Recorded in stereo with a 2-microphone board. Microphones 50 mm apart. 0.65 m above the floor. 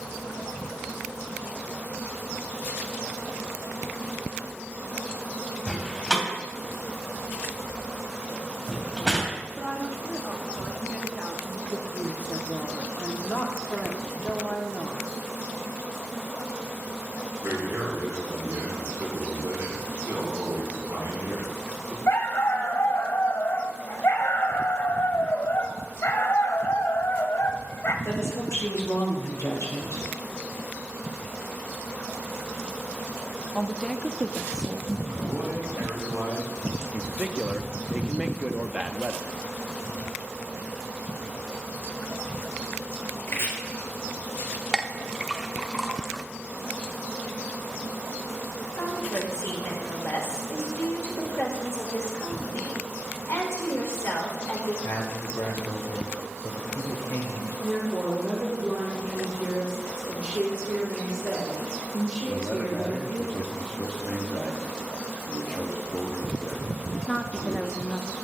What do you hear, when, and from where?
5.7 s a door slam: 10° left (ahead or behind), 2.5 m
9.6 s a woman speaking: 30° right (ahead or behind), 1.3 m
11.7 s a woman speaking: 40° left (ahead or behind), 1.5 m
17.4 s a man speaking: 70° right (ahead or behind), 5 m
22.1 s a dog barking: 60° left (ahead or behind), 0.8 m
28.1 s a woman speaking: 65° left (ahead or behind), 2.5 m
33.5 s a woman speaking: 15° left (ahead or behind), 0.6 m
35.1 s a man speaking: 60° right (ahead or behind), 3 m
36.9 s a man speaking: 25° right (ahead or behind), 0.5 m
43.3 s chopping: 60° left (ahead or behind), 3.5 m
44.7 s a clink: 10° right (ahead or behind), 0.6 m
48.7 s a woman speaking: 65° left (ahead or behind), 2.5 m
54.8 s a man speaking: 75° left (ahead or behind), 2.5 m
57.6 s a woman speaking: 35° right (ahead or behind), 2 m
62.3 s a man speaking: 35° left (ahead or behind), 1.2 m
67.1 s a woman speaking: 15° left (ahead or behind), 0.6 m